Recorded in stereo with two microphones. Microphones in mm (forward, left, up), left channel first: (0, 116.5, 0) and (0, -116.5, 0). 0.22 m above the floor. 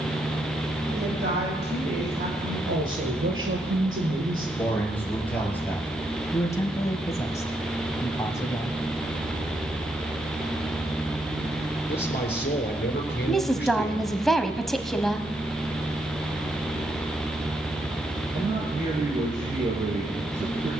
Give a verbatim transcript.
Also, what shall eat in the least or in his room tells them. You are temporarily possessed. This my soul never came. Missus Darling is very particular. I'm not merely what you feel really.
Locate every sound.
0.9 s a woman speaking: 50° right (ahead or behind), 8.5 m
2.7 s a woman speaking: 65° right (ahead or behind), 4 m
4.6 s a man speaking: 5° left (ahead or behind), 4.5 m
6.3 s a man speaking: 15° left (ahead or behind), 1.0 m
11.9 s a man speaking: 50° left (ahead or behind), 3 m
13.3 s a woman speaking: centre (ahead or behind), 1.0 m
18.3 s a man speaking: 35° right (ahead or behind), 5.5 m